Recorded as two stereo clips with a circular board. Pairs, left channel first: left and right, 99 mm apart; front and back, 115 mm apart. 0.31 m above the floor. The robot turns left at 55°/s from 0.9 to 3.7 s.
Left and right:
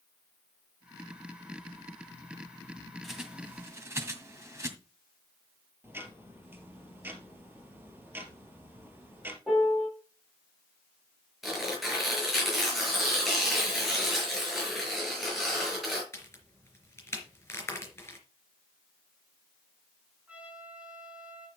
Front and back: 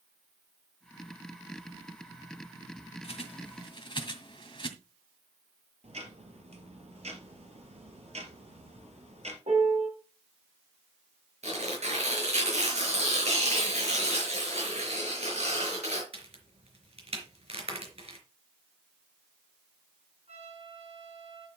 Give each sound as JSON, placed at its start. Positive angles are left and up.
{"t": 3.0, "sound": "a bird", "azimuth_deg": 0, "distance_m": 2.0}
{"t": 5.8, "sound": "ticking", "azimuth_deg": -160, "distance_m": 2.5}
{"t": 9.5, "sound": "a piano", "azimuth_deg": -175, "distance_m": 6.5}
{"t": 11.4, "sound": "tearing paper", "azimuth_deg": 180, "distance_m": 6.0}
{"t": 16.1, "sound": "a crack", "azimuth_deg": 150, "distance_m": 3.5}
{"t": 20.3, "sound": "a trumpet", "azimuth_deg": -170, "distance_m": 4.0}